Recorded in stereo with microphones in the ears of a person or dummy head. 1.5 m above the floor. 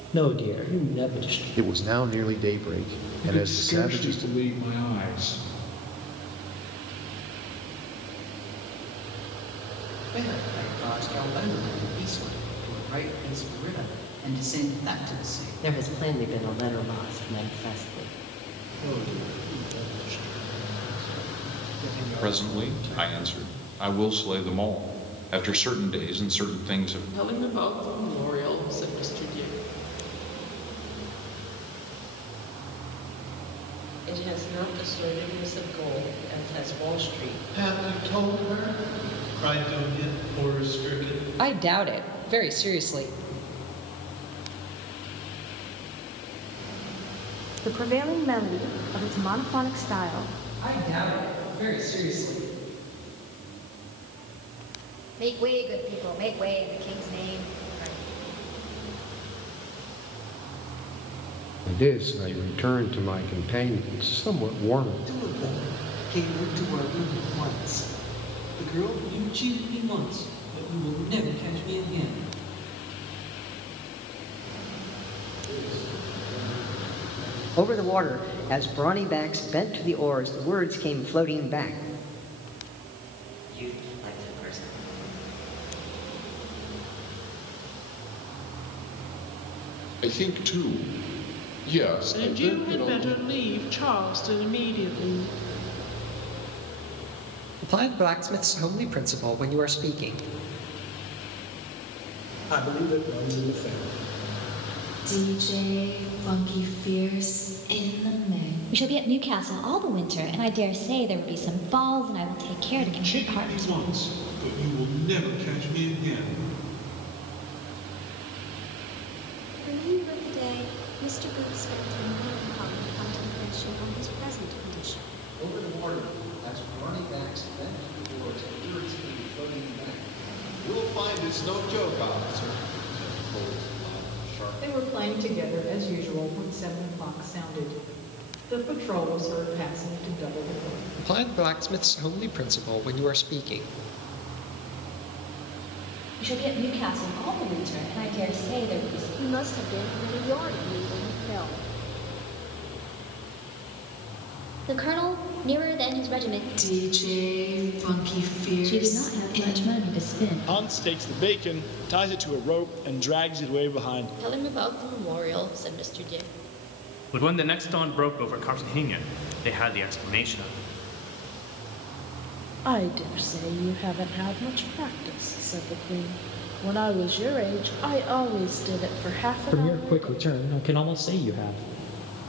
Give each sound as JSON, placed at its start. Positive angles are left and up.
{"t": 0.1, "sound": "a man speaking", "side_deg": 30, "distance_m": 1.3}
{"t": 1.6, "sound": "a man speaking", "side_deg": -20, "distance_m": 0.6}
{"t": 3.2, "sound": "a man speaking", "side_deg": 45, "distance_m": 1.3}
{"t": 10.1, "sound": "a man speaking", "side_deg": -30, "distance_m": 3.5}
{"t": 15.6, "sound": "a woman speaking", "side_deg": 35, "distance_m": 1.6}
{"t": 18.8, "sound": "a man speaking", "side_deg": -80, "distance_m": 3.0}
{"t": 22.2, "sound": "a man speaking", "side_deg": -5, "distance_m": 1.5}
{"t": 27.1, "sound": "a woman speaking", "side_deg": 75, "distance_m": 3.0}
{"t": 34.1, "sound": "a woman speaking", "side_deg": -55, "distance_m": 3.0}
{"t": 37.5, "sound": "a man speaking", "side_deg": -45, "distance_m": 7.0}
{"t": 41.4, "sound": "a woman speaking", "side_deg": -30, "distance_m": 1.0}
{"t": 47.6, "sound": "a woman speaking", "side_deg": -15, "distance_m": 1.2}
{"t": 50.6, "sound": "a woman speaking", "side_deg": -75, "distance_m": 5.5}
{"t": 55.2, "sound": "a woman speaking", "side_deg": -45, "distance_m": 2.0}
{"t": 61.6, "sound": "a man speaking", "side_deg": 15, "distance_m": 1.0}
{"t": 65.1, "sound": "a woman speaking", "side_deg": 15, "distance_m": 3.5}
{"t": 69.1, "sound": "a man speaking", "side_deg": -25, "distance_m": 4.0}
{"t": 75.3, "sound": "a man speaking", "side_deg": -20, "distance_m": 5.0}
{"t": 77.6, "sound": "a man speaking", "side_deg": 15, "distance_m": 1.0}
{"t": 83.5, "sound": "a man speaking", "side_deg": -80, "distance_m": 7.0}
{"t": 90.0, "sound": "a man speaking", "side_deg": 50, "distance_m": 1.6}
{"t": 92.1, "sound": "a woman speaking", "side_deg": 75, "distance_m": 1.5}
{"t": 97.6, "sound": "a man speaking", "side_deg": -45, "distance_m": 1.0}
{"t": 102.5, "sound": "a man speaking", "side_deg": 45, "distance_m": 2.5}
{"t": 105.0, "sound": "a woman speaking", "side_deg": 20, "distance_m": 2.0}
{"t": 108.7, "sound": "a woman speaking", "side_deg": -35, "distance_m": 1.4}
{"t": 112.8, "sound": "a man speaking", "side_deg": -85, "distance_m": 3.5}
{"t": 119.6, "sound": "a woman speaking", "side_deg": -70, "distance_m": 1.4}
{"t": 125.4, "sound": "a man speaking", "side_deg": -25, "distance_m": 6.5}
{"t": 130.6, "sound": "a man speaking", "side_deg": 35, "distance_m": 3.5}
{"t": 134.6, "sound": "a woman speaking", "side_deg": -10, "distance_m": 5.0}
{"t": 141.0, "sound": "a man speaking", "side_deg": 50, "distance_m": 0.8}
{"t": 146.2, "sound": "a woman speaking", "side_deg": -5, "distance_m": 6.0}
{"t": 149.2, "sound": "a woman speaking", "side_deg": 20, "distance_m": 1.3}
{"t": 154.7, "sound": "a woman speaking", "side_deg": -25, "distance_m": 1.4}
{"t": 156.6, "sound": "a woman speaking", "side_deg": 80, "distance_m": 4.0}
{"t": 158.6, "sound": "a woman speaking", "side_deg": 50, "distance_m": 1.4}
{"t": 160.5, "sound": "a man speaking", "side_deg": 35, "distance_m": 0.7}
{"t": 164.2, "sound": "a woman speaking", "side_deg": -35, "distance_m": 1.3}
{"t": 167.1, "sound": "a man speaking", "side_deg": 65, "distance_m": 0.9}
{"t": 172.7, "sound": "a woman speaking", "side_deg": -15, "distance_m": 1.1}
{"t": 179.5, "sound": "a man speaking", "side_deg": 55, "distance_m": 0.7}